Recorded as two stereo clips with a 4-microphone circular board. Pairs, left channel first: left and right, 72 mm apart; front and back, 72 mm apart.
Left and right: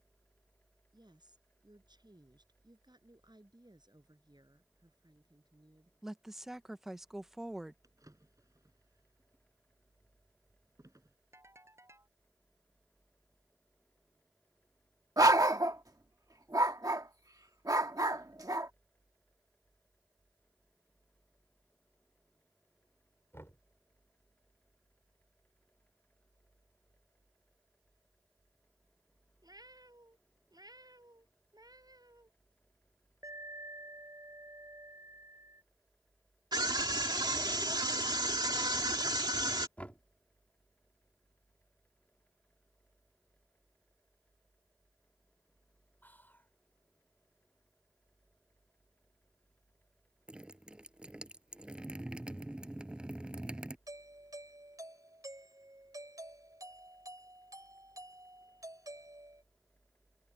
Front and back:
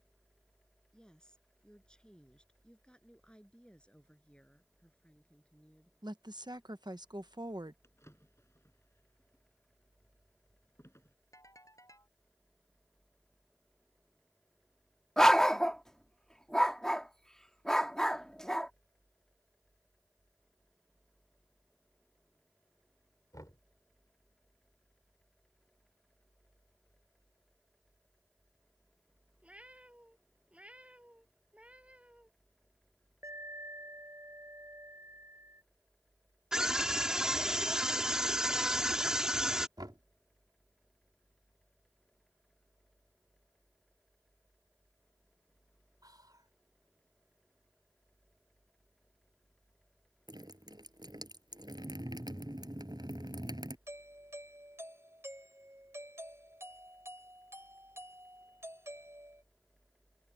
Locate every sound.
0.9 s a woman speaking: 80° right; by 5.9 s 75° right
6.0 s a woman speaking: 175° right
7.8 s a drawer: 50° right
11.3 s a ringtone: 40° right
15.2 s a dog barking: 80° right
23.3 s knocking: 35° left
29.4 s a cat meowing: 110° right
33.2 s an alarm: 135° right
36.5 s a scream: 100° right
39.8 s knocking: 160° left
46.0 s whispering: 155° left
50.3 s dripping: 165° right
53.9 s a doorbell: 125° right